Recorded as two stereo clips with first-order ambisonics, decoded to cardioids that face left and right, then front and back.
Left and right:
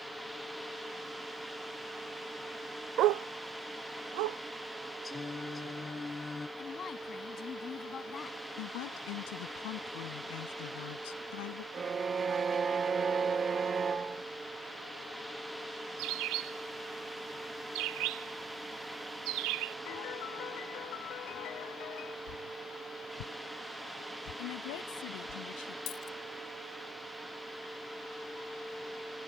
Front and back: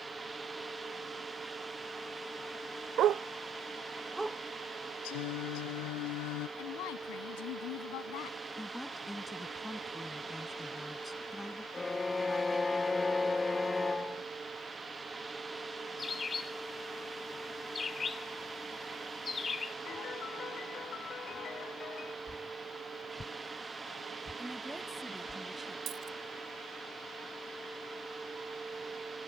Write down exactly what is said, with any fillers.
And why, pray, do you grieve about that? We went into the pump room afterwards, but I in a great city in which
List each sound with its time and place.
3.0 s a dog barking: 135° right; by 4.4 s 95° right
5.0 s singing: 10° left
6.6 s a woman speaking: 25° left
8.6 s a woman speaking: 85° left
11.7 s a violin: 60° right
16.0 s a bird: 70° right
19.9 s a piano: 55° left
22.3 s a whoosh: 80° left
24.4 s a woman speaking: 95° left
25.9 s a dropped coin: 130° left